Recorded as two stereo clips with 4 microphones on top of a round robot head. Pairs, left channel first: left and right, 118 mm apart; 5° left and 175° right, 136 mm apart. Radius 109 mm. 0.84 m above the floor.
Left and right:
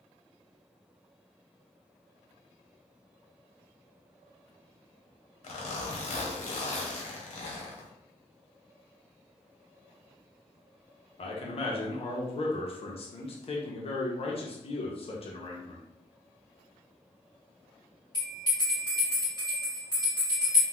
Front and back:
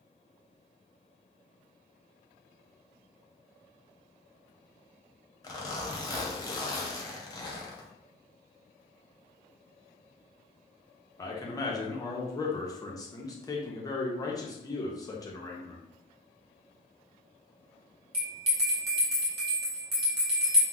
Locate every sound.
5.4 s a zipper: 70° left, 0.9 m
11.2 s a man speaking: 65° left, 0.7 m
18.1 s a bell: 155° left, 0.9 m